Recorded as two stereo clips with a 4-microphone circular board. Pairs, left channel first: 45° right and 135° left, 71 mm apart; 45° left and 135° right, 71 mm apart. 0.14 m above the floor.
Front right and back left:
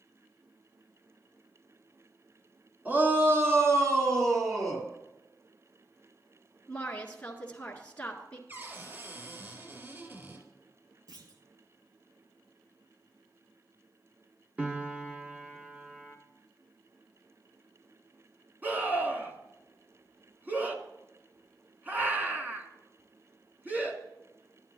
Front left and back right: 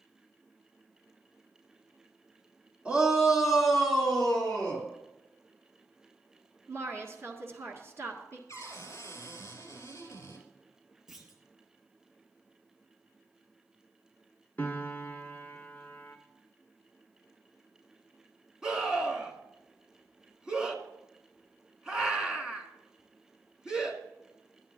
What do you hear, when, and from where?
2.9 s a shout: 170° left, 1.8 m; by 4.9 s 120° left, 3 m
6.7 s a woman speaking: 110° right, 1.6 m
8.5 s a cupboard door: 85° left, 3.5 m
11.1 s a clunk: 140° left, 1.6 m
14.6 s a piano: 90° left, 1.2 m
18.6 s a scream: 160° left, 1.5 m